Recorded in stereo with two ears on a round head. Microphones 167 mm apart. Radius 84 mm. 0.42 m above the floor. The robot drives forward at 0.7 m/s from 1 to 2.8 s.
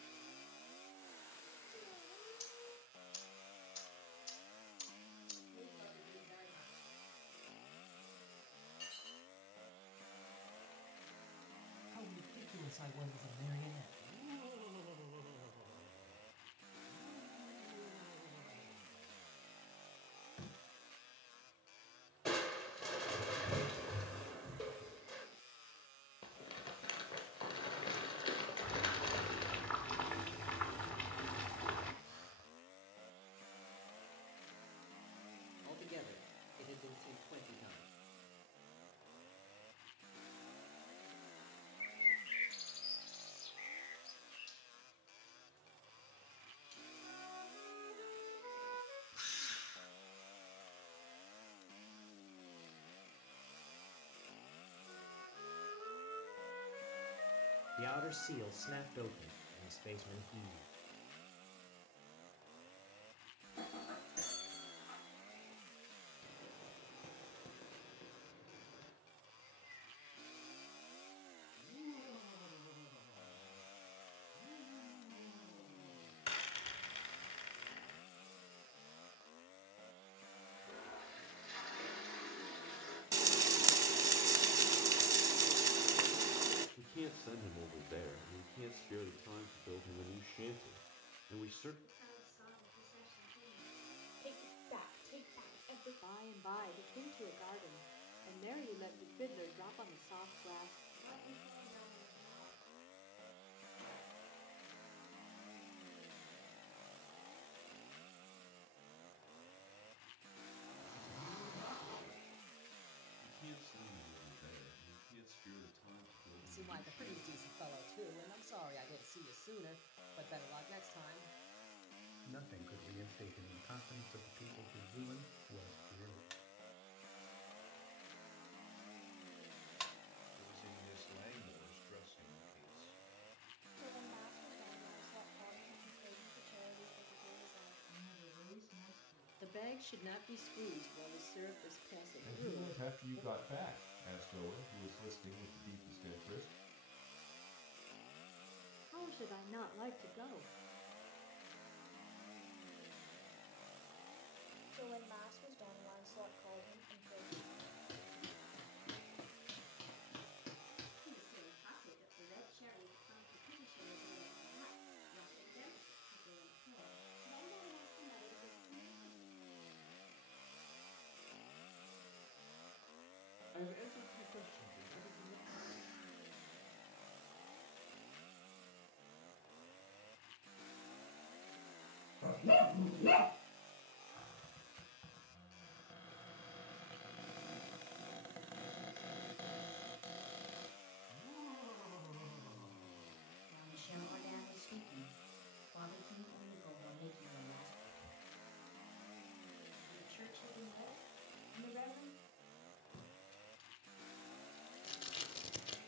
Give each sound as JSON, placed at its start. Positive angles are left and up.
{"t": 2.4, "sound": "ticking", "side_deg": 35, "distance_m": 2.5}
{"t": 5.5, "sound": "a woman speaking", "side_deg": 45, "distance_m": 3.0}
{"t": 8.8, "sound": "dishes clattering", "side_deg": 70, "distance_m": 5.5}
{"t": 11.9, "sound": "a man speaking", "side_deg": 10, "distance_m": 1.5}
{"t": 14.0, "sound": "laughter", "side_deg": -30, "distance_m": 1.0}
{"t": 20.4, "sound": "tape being pulled", "side_deg": 25, "distance_m": 1.9}
{"t": 22.2, "sound": "crushing", "side_deg": 0, "distance_m": 1.9}
{"t": 26.2, "sound": "a rattle", "side_deg": 25, "distance_m": 1.4}
{"t": 28.6, "sound": "boiling", "side_deg": 10, "distance_m": 1.6}
{"t": 32.0, "sound": "breathing", "side_deg": 20, "distance_m": 5.5}
{"t": 35.6, "sound": "a man speaking", "side_deg": 35, "distance_m": 1.3}
{"t": 41.8, "sound": "a bird", "side_deg": 30, "distance_m": 0.7}
{"t": 44.5, "sound": "dripping", "side_deg": 70, "distance_m": 5.0}
{"t": 47.0, "sound": "a flute", "side_deg": -25, "distance_m": 1.2}
{"t": 49.1, "sound": "a drill", "side_deg": 85, "distance_m": 2.0}
{"t": 54.9, "sound": "a flute", "side_deg": 75, "distance_m": 6.0}
{"t": 57.8, "sound": "a man speaking", "side_deg": 20, "distance_m": 0.8}
{"t": 63.5, "sound": "breaking glass", "side_deg": 25, "distance_m": 5.5}
{"t": 66.2, "sound": "a pop", "side_deg": 35, "distance_m": 3.0}
{"t": 69.4, "sound": "a bird", "side_deg": 85, "distance_m": 5.5}
{"t": 71.6, "sound": "laughter", "side_deg": 30, "distance_m": 7.0}
{"t": 76.3, "sound": "a rattle", "side_deg": 30, "distance_m": 1.3}
{"t": 80.5, "sound": "a toilet flushing", "side_deg": 5, "distance_m": 4.5}
{"t": 83.1, "sound": "frying", "side_deg": -20, "distance_m": 0.7}
{"t": 86.8, "sound": "a man speaking", "side_deg": 10, "distance_m": 1.1}
{"t": 91.8, "sound": "a woman speaking", "side_deg": 20, "distance_m": 6.0}
{"t": 94.2, "sound": "a woman speaking", "side_deg": 30, "distance_m": 1.6}
{"t": 96.0, "sound": "a woman speaking", "side_deg": 25, "distance_m": 1.0}
{"t": 101.0, "sound": "a woman speaking", "side_deg": 75, "distance_m": 6.0}
{"t": 103.8, "sound": "a gunshot", "side_deg": 60, "distance_m": 5.0}
{"t": 110.7, "sound": "a zipper", "side_deg": 15, "distance_m": 2.5}
{"t": 113.2, "sound": "a man speaking", "side_deg": 65, "distance_m": 2.5}
{"t": 116.4, "sound": "a man speaking", "side_deg": -15, "distance_m": 0.8}
{"t": 122.2, "sound": "a man speaking", "side_deg": 10, "distance_m": 1.8}
{"t": 126.3, "sound": "a squeak", "side_deg": 0, "distance_m": 1.2}
{"t": 130.4, "sound": "a man speaking", "side_deg": 40, "distance_m": 1.6}
{"t": 133.8, "sound": "a woman speaking", "side_deg": -30, "distance_m": 0.8}
{"t": 137.9, "sound": "a woman speaking", "side_deg": 20, "distance_m": 3.5}
{"t": 139.4, "sound": "a woman speaking", "side_deg": 40, "distance_m": 0.9}
{"t": 142.2, "sound": "a man speaking", "side_deg": -15, "distance_m": 2.0}
{"t": 148.9, "sound": "a woman speaking", "side_deg": 15, "distance_m": 1.0}
{"t": 154.7, "sound": "a woman speaking", "side_deg": -15, "distance_m": 1.3}
{"t": 157.3, "sound": "running footsteps", "side_deg": 25, "distance_m": 6.5}
{"t": 161.1, "sound": "a woman speaking", "side_deg": 80, "distance_m": 5.0}
{"t": 167.2, "sound": "a woman speaking", "side_deg": 30, "distance_m": 1.3}
{"t": 173.5, "sound": "a man speaking", "side_deg": 35, "distance_m": 1.3}
{"t": 175.5, "sound": "a gunshot", "side_deg": 50, "distance_m": 3.0}
{"t": 182.2, "sound": "a dog barking", "side_deg": 60, "distance_m": 2.0}
{"t": 184.1, "sound": "a cupboard door", "side_deg": 15, "distance_m": 1.0}
{"t": 191.1, "sound": "laughter", "side_deg": 20, "distance_m": 3.0}
{"t": 193.5, "sound": "a woman speaking", "side_deg": 60, "distance_m": 2.0}
{"t": 197.8, "sound": "whispering", "side_deg": 15, "distance_m": 4.0}
{"t": 199.8, "sound": "a woman speaking", "side_deg": 45, "distance_m": 3.0}
{"t": 202.9, "sound": "tape being pulled", "side_deg": 30, "distance_m": 0.8}